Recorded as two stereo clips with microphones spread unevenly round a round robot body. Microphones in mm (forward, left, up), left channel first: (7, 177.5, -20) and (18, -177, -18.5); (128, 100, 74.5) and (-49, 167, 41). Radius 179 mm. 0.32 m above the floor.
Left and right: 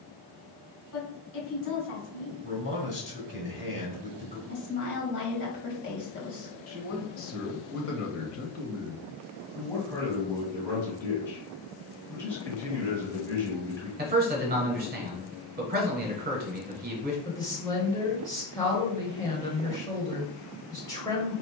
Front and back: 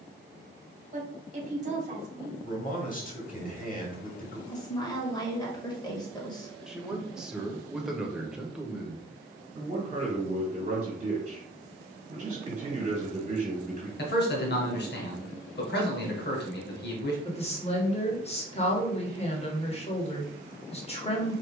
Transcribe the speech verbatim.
But if he does ask me, Romanus took in hand with the girl. A smile lighted up her face, those. She went, sir, with another gentleman. In one part of the wood there runs a ditch, which is continued as a division between... At first I did not understand, but presently it occurred to me that he had wished... But the slender, scholarly hand on her shoulder was trembling.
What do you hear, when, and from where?
0.9 s a woman speaking: 120° left, 2.5 m
2.4 s a man speaking: 25° left, 2 m
4.5 s a woman speaking: 50° left, 2.0 m
6.7 s a man speaking: 90° left, 1.3 m
9.6 s a man speaking: 165° left, 1.6 m
14.0 s a man speaking: 30° right, 1.3 m
17.2 s a woman speaking: 20° left, 1.5 m